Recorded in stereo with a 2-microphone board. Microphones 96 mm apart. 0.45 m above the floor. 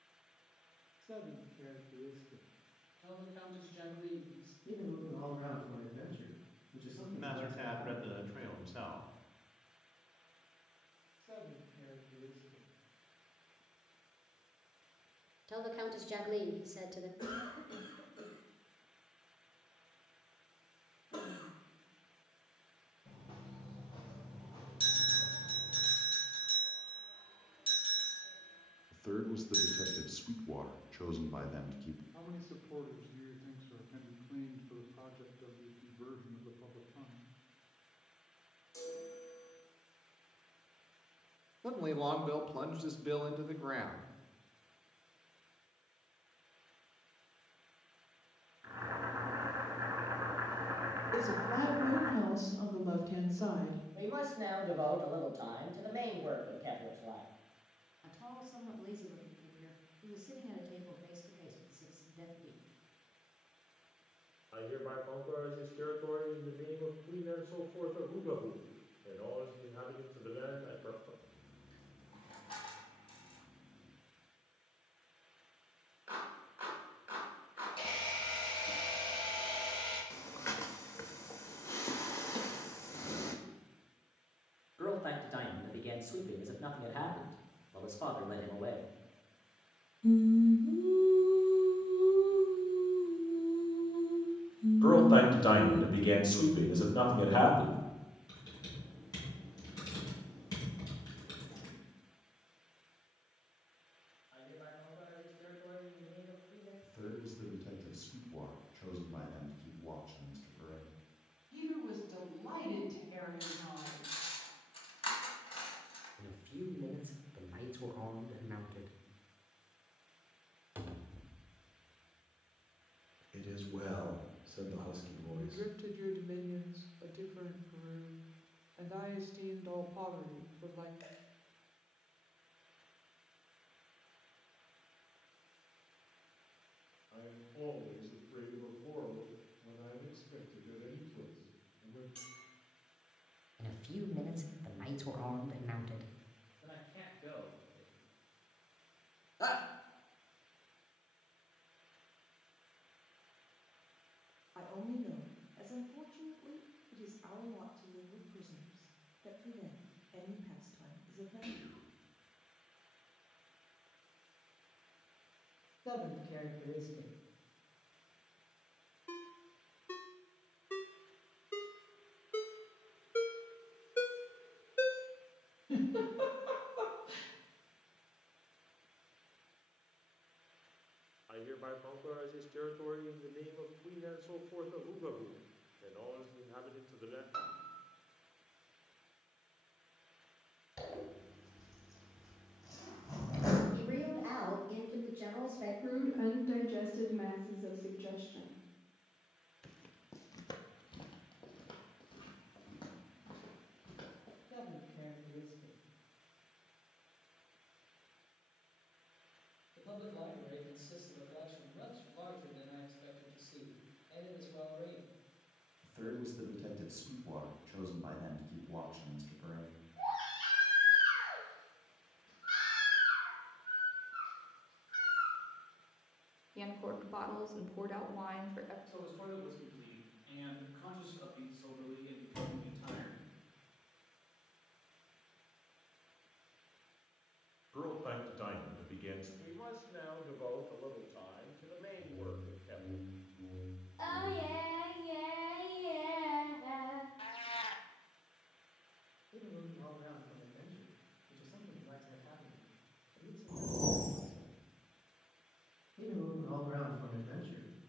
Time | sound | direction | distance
1.0 | a man speaking | 5° right (ahead or behind) | 0.8 m
3.0 | a woman speaking | 15° left (ahead or behind) | 3 m
4.7 | a man speaking | 45° left (ahead or behind) | 3 m
7.2 | a man speaking | centre (ahead or behind) | 1.4 m
11.2 | a man speaking | 15° left (ahead or behind) | 2.5 m
15.5 | a woman speaking | 5° right (ahead or behind) | 0.8 m
17.2 | a cough | 50° left (ahead or behind) | 2 m
23.1 | footsteps | 70° left (ahead or behind) | 3 m
24.8 | a bell | 70° left (ahead or behind) | 3.5 m
28.9 | a man speaking | 5° left (ahead or behind) | 0.8 m
32.1 | a man speaking | 20° left (ahead or behind) | 0.9 m
38.7 | a chime | 35° left (ahead or behind) | 1.1 m
41.6 | a man speaking | 5° right (ahead or behind) | 0.8 m
48.6 | boiling | 25° right (ahead or behind) | 1.4 m
51.1 | a woman speaking | 30° left (ahead or behind) | 1.4 m
54.0 | a man speaking | 30° right (ahead or behind) | 1.8 m
58.0 | a woman speaking | 10° right (ahead or behind) | 1.1 m
64.5 | a man speaking | 15° left (ahead or behind) | 1.0 m
71.2 | a dropped coin | 65° left (ahead or behind) | 2 m
76.1 | a clap | 20° right (ahead or behind) | 2.0 m
77.8 | a camera shutter | 60° left (ahead or behind) | 3 m
80.1 | breathing | 30° left (ahead or behind) | 0.7 m
82.3 | a snare drum | 50° right (ahead or behind) | 1.2 m
84.8 | a man speaking | 25° left (ahead or behind) | 1.3 m
90.0 | singing | 55° left (ahead or behind) | 0.8 m
94.8 | a man speaking | 55° left (ahead or behind) | 1.8 m
98.3 | typing on a keyboard | 45° left (ahead or behind) | 3 m
104.3 | a man speaking | 65° left (ahead or behind) | 2.0 m
106.8 | a man speaking | 30° left (ahead or behind) | 2 m
111.5 | a woman speaking | 40° left (ahead or behind) | 3.5 m
113.4 | cutlery clinking | 70° left (ahead or behind) | 1.7 m
116.2 | a man speaking | 20° right (ahead or behind) | 1.2 m
120.8 | a cupboard door | 20° right (ahead or behind) | 0.6 m
123.3 | a man speaking | 10° right (ahead or behind) | 1.8 m
125.4 | a woman speaking | 25° right (ahead or behind) | 0.9 m
131.0 | a dropped coin | 25° left (ahead or behind) | 2 m
137.1 | a man speaking | 65° left (ahead or behind) | 1.8 m
142.2 | a clink | 15° left (ahead or behind) | 3 m
143.6 | a man speaking | 5° right (ahead or behind) | 1.0 m
146.6 | a man speaking | 40° left (ahead or behind) | 1.5 m
149.4 | a shout | 35° left (ahead or behind) | 0.9 m
154.6 | a woman speaking | 5° left (ahead or behind) | 0.9 m
161.4 | whispering | centre (ahead or behind) | 2 m
165.8 | a man speaking | 40° left (ahead or behind) | 1.6 m
169.1 | a ringtone | 20° left (ahead or behind) | 0.6 m
175.7 | a giggle | 70° left (ahead or behind) | 3 m
181.3 | a man speaking | 5° right (ahead or behind) | 0.7 m
187.3 | a piano | centre (ahead or behind) | 1.1 m
190.8 | a zipper | 35° left (ahead or behind) | 2.5 m
193.7 | a woman speaking | 20° right (ahead or behind) | 2.5 m
195.8 | a woman speaking | 25° left (ahead or behind) | 1.2 m
199.6 | footsteps | 5° left (ahead or behind) | 0.6 m
204.5 | a man speaking | 65° left (ahead or behind) | 2 m
209.8 | a man speaking | 60° left (ahead or behind) | 2 m
215.8 | a man speaking | 30° right (ahead or behind) | 1.9 m
220.0 | a baby crying | 50° left (ahead or behind) | 3.5 m
226.6 | a woman speaking | 5° left (ahead or behind) | 0.9 m
228.9 | a man speaking | 60° left (ahead or behind) | 3 m
232.3 | a door slam | 10° left (ahead or behind) | 3 m
237.7 | a man speaking | 10° left (ahead or behind) | 1.3 m
239.4 | a man speaking | 25° left (ahead or behind) | 1.4 m
242.0 | a whoosh | 70° left (ahead or behind) | 3.5 m
244.0 | singing | 35° left (ahead or behind) | 2.5 m
247.2 | a cat meowing | 75° left (ahead or behind) | 0.5 m
249.3 | a man speaking | 50° left (ahead or behind) | 1.8 m
253.5 | a whoosh | 30° right (ahead or behind) | 1.4 m
256.0 | a man speaking | 30° left (ahead or behind) | 3.5 m